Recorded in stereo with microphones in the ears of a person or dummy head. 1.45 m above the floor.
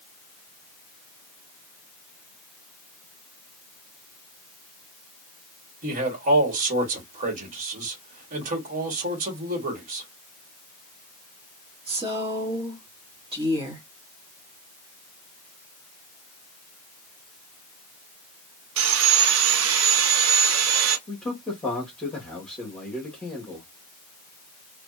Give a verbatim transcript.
He had all sorts of prejudices and took all sorts of liberties. So, dear. We took the fox to the house and lighted a candle.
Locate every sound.
5.8 s a man speaking: 45° right (ahead or behind), 1.3 m
11.9 s a woman speaking: 25° right (ahead or behind), 1.2 m
18.8 s sawing: 85° right, 0.7 m
21.1 s a man speaking: 10° left (ahead or behind), 1.1 m